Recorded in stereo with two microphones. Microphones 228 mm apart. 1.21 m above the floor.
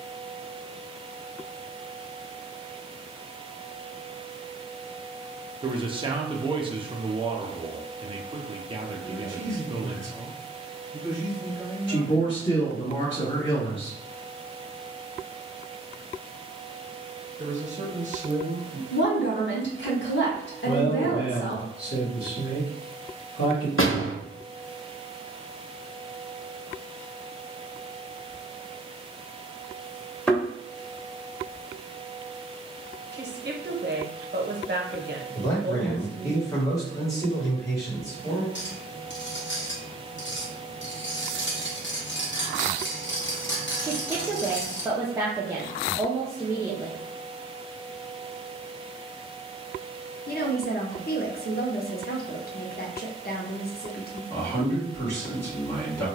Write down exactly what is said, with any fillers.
There was a sound of voices from the water hole, and they quickly gathered together to fill it. She bore still the marks of her illness. There was a certain slim... One government can collect and well, avail well, itself. Said the snake. I can... She skipped away, but was back again. The black ram, even from most uncivil impatience, formed... She skipped away, but was back again, almost immediately. You know, he said Uncle Felix, he loaned us his houseboat to make that trip down the Mississippi to... A hundred persons in my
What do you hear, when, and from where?
5.6 s a man speaking: 25° right (ahead or behind), 0.6 m
9.0 s a man speaking: 15° right (ahead or behind), 1.8 m
11.9 s a man speaking: 50° left (ahead or behind), 1.4 m
17.4 s a man speaking: 30° right (ahead or behind), 0.9 m
18.9 s a woman speaking: 55° left (ahead or behind), 0.9 m
20.6 s a man speaking: 75° left (ahead or behind), 1.1 m
23.8 s a door slam: 65° left (ahead or behind), 0.9 m
30.3 s a thud: 5° left (ahead or behind), 0.9 m
33.1 s a woman speaking: 50° right (ahead or behind), 0.8 m
35.4 s a man speaking: 15° left (ahead or behind), 1.7 m
38.5 s a clink: 55° left (ahead or behind), 0.8 m
43.8 s a woman speaking: 10° right (ahead or behind), 0.5 m
50.3 s a woman speaking: 45° left (ahead or behind), 0.8 m
54.3 s a man speaking: 10° left (ahead or behind), 1.3 m